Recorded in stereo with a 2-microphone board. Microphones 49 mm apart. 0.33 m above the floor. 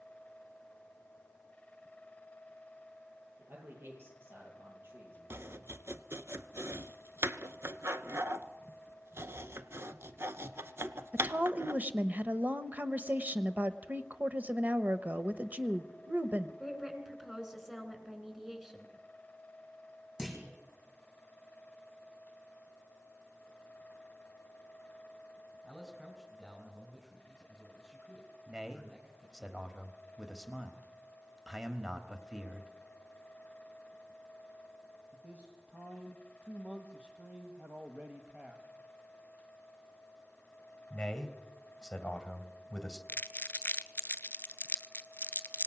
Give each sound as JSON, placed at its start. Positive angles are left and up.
{"t": 3.4, "sound": "a man speaking", "side_deg": -50, "distance_m": 8.0}
{"t": 5.3, "sound": "chopping", "side_deg": -60, "distance_m": 0.7}
{"t": 11.1, "sound": "a woman speaking", "side_deg": -35, "distance_m": 1.1}
{"t": 16.6, "sound": "a woman speaking", "side_deg": -10, "distance_m": 4.0}
{"t": 20.2, "sound": "a clunk", "side_deg": -5, "distance_m": 6.5}
{"t": 25.6, "sound": "a man speaking", "side_deg": -5, "distance_m": 3.5}
{"t": 28.5, "sound": "a man speaking", "side_deg": -15, "distance_m": 1.7}
{"t": 35.1, "sound": "a man speaking", "side_deg": -25, "distance_m": 1.6}
{"t": 40.9, "sound": "a man speaking", "side_deg": 15, "distance_m": 2.0}
{"t": 43.1, "sound": "crumpling", "side_deg": 40, "distance_m": 0.7}